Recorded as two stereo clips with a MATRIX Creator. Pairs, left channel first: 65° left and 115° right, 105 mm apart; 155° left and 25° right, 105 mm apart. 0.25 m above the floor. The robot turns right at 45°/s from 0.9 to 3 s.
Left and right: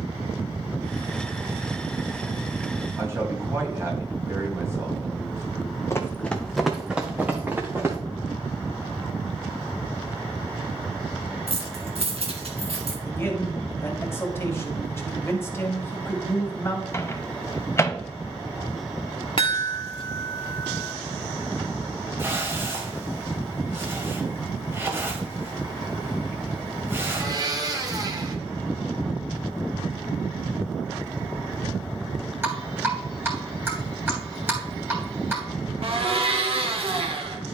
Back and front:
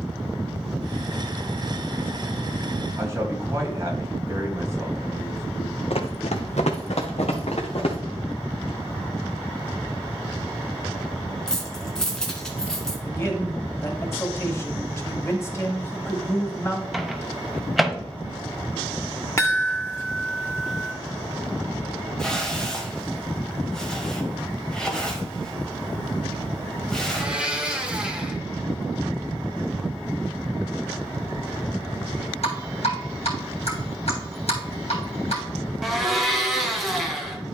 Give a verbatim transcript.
I shall be quite happy to bury myself. Again, that exultation which convinced him he could move the mountain.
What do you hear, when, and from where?
3.0 s a man speaking: 65° right, 2.0 m
5.9 s running footsteps: 130° left, 1.0 m; by 8.0 s straight behind, 2 m
11.5 s keys jangling: 120° right, 2.0 m
13.1 s a man speaking: 115° left, 1.5 m
16.9 s a microwave: 65° left, 0.7 m
19.4 s a chime: 95° left, 1.7 m
22.2 s a whoosh: 130° right, 1.6 m
27.0 s a blender: 95° right, 1.4 m
32.4 s dripping: 175° left, 3.5 m
35.8 s a blender: 115° right, 1.6 m